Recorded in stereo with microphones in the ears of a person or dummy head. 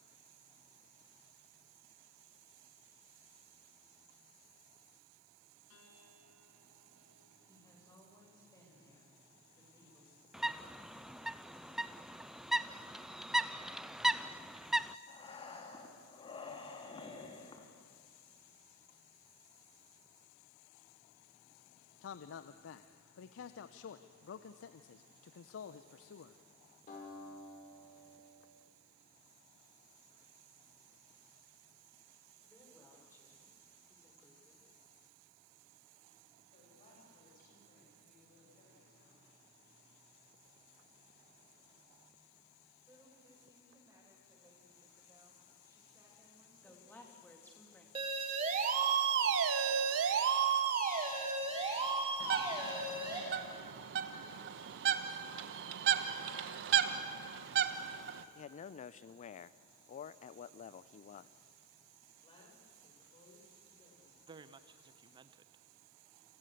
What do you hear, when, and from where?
5.7 s a piano: 75° left (ahead or behind), 5.5 m
7.5 s a woman speaking: 20° left (ahead or behind), 8 m
10.3 s a bird: centre (ahead or behind), 0.5 m
15.1 s breathing: 30° left (ahead or behind), 3 m
22.0 s a man speaking: 65° left (ahead or behind), 1.0 m
26.9 s a guitar: 45° left (ahead or behind), 6.5 m
32.4 s a woman speaking: 10° left (ahead or behind), 7.5 m
36.5 s a woman speaking: 45° left (ahead or behind), 9.5 m
42.9 s a woman speaking: 15° right (ahead or behind), 8 m
46.6 s a woman speaking: 10° left (ahead or behind), 3.5 m
48.0 s a siren: 30° right (ahead or behind), 3 m; by 53.2 s 15° right (ahead or behind), 5 m
52.2 s a bird: 55° right (ahead or behind), 1.1 m
58.4 s a man speaking: 35° left (ahead or behind), 0.7 m
62.1 s a woman speaking: 30° left (ahead or behind), 7.5 m
64.3 s a woman speaking: 20° right (ahead or behind), 0.9 m